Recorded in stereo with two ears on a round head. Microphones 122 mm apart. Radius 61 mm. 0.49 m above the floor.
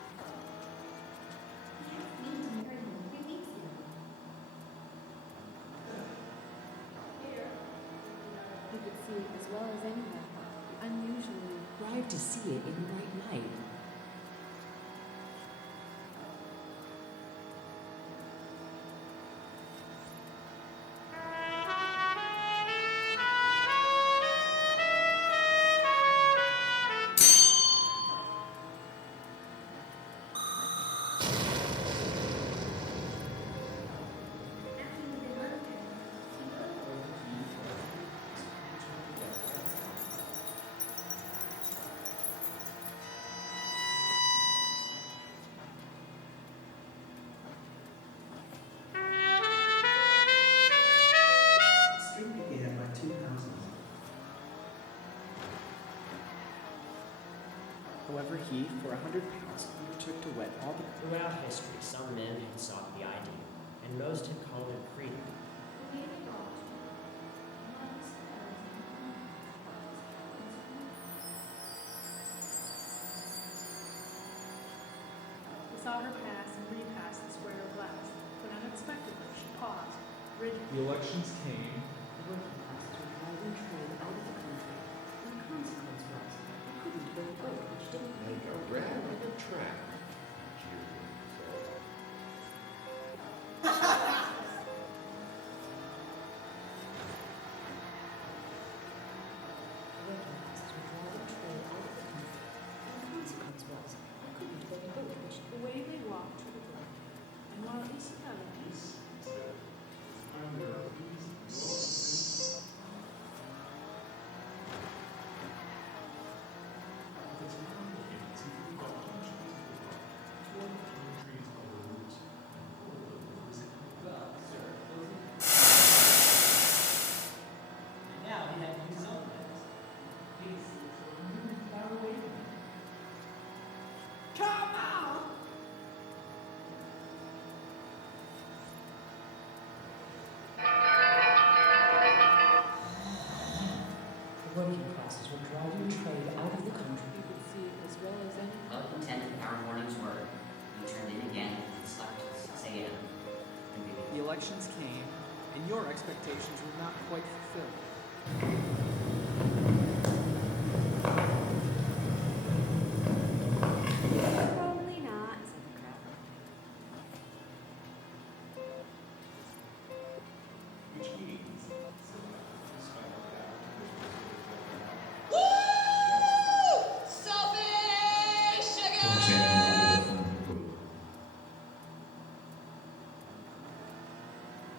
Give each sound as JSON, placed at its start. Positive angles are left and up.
{"t": 1.8, "sound": "a woman speaking", "side_deg": 45, "distance_m": 5.0}
{"t": 5.8, "sound": "a gasp", "side_deg": 30, "distance_m": 4.5}
{"t": 7.2, "sound": "a woman speaking", "side_deg": 10, "distance_m": 7.0}
{"t": 8.7, "sound": "a woman speaking", "side_deg": 15, "distance_m": 0.7}
{"t": 11.8, "sound": "a woman speaking", "side_deg": -40, "distance_m": 1.0}
{"t": 21.1, "sound": "a trumpet", "side_deg": 0, "distance_m": 1.2}
{"t": 27.2, "sound": "a bell", "side_deg": 50, "distance_m": 1.5}
{"t": 30.4, "sound": "an explosion", "side_deg": -30, "distance_m": 0.5}
{"t": 34.8, "sound": "a woman speaking", "side_deg": -65, "distance_m": 4.0}
{"t": 36.8, "sound": "a man speaking", "side_deg": -25, "distance_m": 3.5}
{"t": 39.2, "sound": "keys jangling", "side_deg": 5, "distance_m": 1.0}
{"t": 43.0, "sound": "a violin", "side_deg": 45, "distance_m": 3.0}
{"t": 48.9, "sound": "a trumpet", "side_deg": 70, "distance_m": 0.8}
{"t": 52.0, "sound": "a man speaking", "side_deg": 75, "distance_m": 6.0}
{"t": 58.1, "sound": "a man speaking", "side_deg": 10, "distance_m": 0.8}
{"t": 61.0, "sound": "a man speaking", "side_deg": 50, "distance_m": 1.8}
{"t": 65.8, "sound": "a woman speaking", "side_deg": 35, "distance_m": 5.5}
{"t": 70.9, "sound": "a chime", "side_deg": 10, "distance_m": 4.5}
{"t": 75.7, "sound": "a woman speaking", "side_deg": 15, "distance_m": 1.4}
{"t": 80.7, "sound": "a man speaking", "side_deg": -25, "distance_m": 1.1}
{"t": 82.2, "sound": "a woman speaking", "side_deg": -10, "distance_m": 1.2}
{"t": 88.1, "sound": "a man speaking", "side_deg": -50, "distance_m": 1.4}
{"t": 93.6, "sound": "laughter", "side_deg": -25, "distance_m": 0.9}
{"t": 100.0, "sound": "a woman speaking", "side_deg": -40, "distance_m": 1.3}
{"t": 105.5, "sound": "a woman speaking", "side_deg": 20, "distance_m": 0.9}
{"t": 108.6, "sound": "a man speaking", "side_deg": 70, "distance_m": 5.5}
{"t": 111.5, "sound": "a rattle", "side_deg": -35, "distance_m": 4.0}
{"t": 117.3, "sound": "a man speaking", "side_deg": 5, "distance_m": 4.0}
{"t": 124.0, "sound": "a man speaking", "side_deg": -45, "distance_m": 6.5}
{"t": 125.4, "sound": "frying", "side_deg": 20, "distance_m": 1.5}
{"t": 128.1, "sound": "a man speaking", "side_deg": -5, "distance_m": 4.0}
{"t": 130.2, "sound": "a woman speaking", "side_deg": -30, "distance_m": 3.0}
{"t": 134.3, "sound": "a shout", "side_deg": 25, "distance_m": 1.4}
{"t": 140.6, "sound": "a bell", "side_deg": -65, "distance_m": 0.7}
{"t": 142.7, "sound": "snoring", "side_deg": -30, "distance_m": 2.0}
{"t": 144.4, "sound": "a woman speaking", "side_deg": -35, "distance_m": 1.8}
{"t": 147.1, "sound": "a woman speaking", "side_deg": 50, "distance_m": 1.2}
{"t": 148.7, "sound": "a man speaking", "side_deg": 5, "distance_m": 5.0}
{"t": 154.1, "sound": "a man speaking", "side_deg": -20, "distance_m": 0.7}
{"t": 158.3, "sound": "boiling", "side_deg": -10, "distance_m": 2.5}
{"t": 164.6, "sound": "a woman speaking", "side_deg": -15, "distance_m": 1.0}
{"t": 170.9, "sound": "a man speaking", "side_deg": -65, "distance_m": 3.5}
{"t": 175.3, "sound": "a shout", "side_deg": -5, "distance_m": 2.0}
{"t": 179.0, "sound": "a man speaking", "side_deg": 80, "distance_m": 4.5}